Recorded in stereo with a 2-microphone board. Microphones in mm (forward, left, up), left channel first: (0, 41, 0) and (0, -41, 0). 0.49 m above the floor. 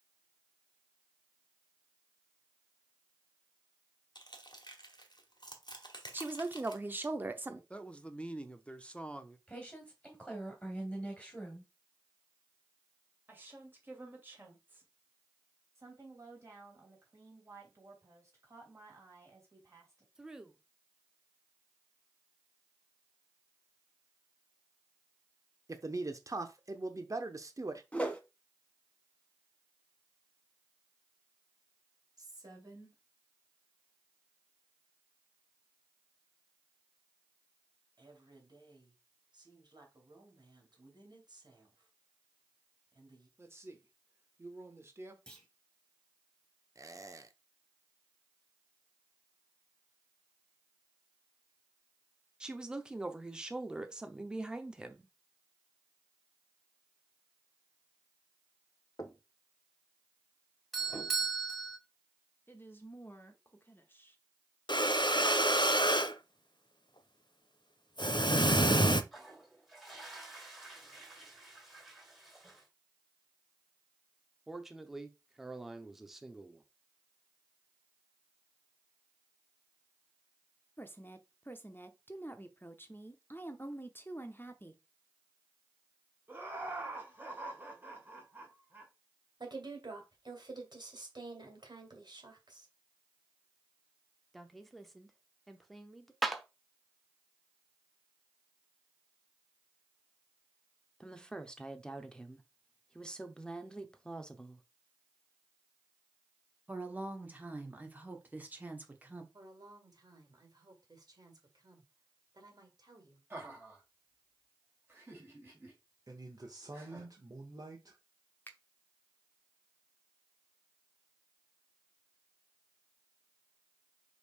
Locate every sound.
4.2 s crushing: 60° left (ahead or behind), 1.4 m
6.1 s a woman speaking: 25° right (ahead or behind), 0.7 m
7.7 s a man speaking: 15° left (ahead or behind), 0.7 m
9.5 s a woman speaking: 5° left (ahead or behind), 2.0 m
13.3 s a woman speaking: 25° right (ahead or behind), 2 m
15.8 s a woman speaking: 35° right (ahead or behind), 3.5 m
20.1 s a woman speaking: 10° right (ahead or behind), 0.9 m
25.7 s a man speaking: 45° right (ahead or behind), 0.8 m
27.9 s a whoosh: 15° left (ahead or behind), 1.0 m
32.2 s a woman speaking: 50° right (ahead or behind), 2.5 m
38.0 s a woman speaking: 60° right (ahead or behind), 3 m
43.4 s a man speaking: 35° right (ahead or behind), 1.2 m
45.3 s a clunk: 10° left (ahead or behind), 1.9 m
46.8 s a squeak: 40° right (ahead or behind), 0.6 m
52.4 s a woman speaking: 10° right (ahead or behind), 0.7 m
59.0 s knocking: 40° left (ahead or behind), 0.8 m
60.7 s a doorbell: centre (ahead or behind), 2.5 m
62.5 s a woman speaking: 25° left (ahead or behind), 1.1 m
64.7 s breathing: 65° left (ahead or behind), 0.5 m
69.1 s a toilet flushing: centre (ahead or behind), 2.5 m
74.5 s a man speaking: 5° right (ahead or behind), 0.8 m
80.8 s a woman speaking: 25° left (ahead or behind), 0.8 m
86.3 s laughter: 25° right (ahead or behind), 2 m
89.4 s a woman speaking: 60° right (ahead or behind), 2.5 m
94.3 s a woman speaking: centre (ahead or behind), 0.9 m
96.2 s a clap: centre (ahead or behind), 0.7 m
101.0 s a woman speaking: 10° left (ahead or behind), 0.8 m
106.7 s a woman speaking: 20° right (ahead or behind), 1.2 m
109.3 s a woman speaking: 55° right (ahead or behind), 1.9 m
113.3 s laughter: 30° right (ahead or behind), 3 m
116.1 s a man speaking: 45° right (ahead or behind), 1.2 m
118.5 s a finger snap: 25° left (ahead or behind), 0.8 m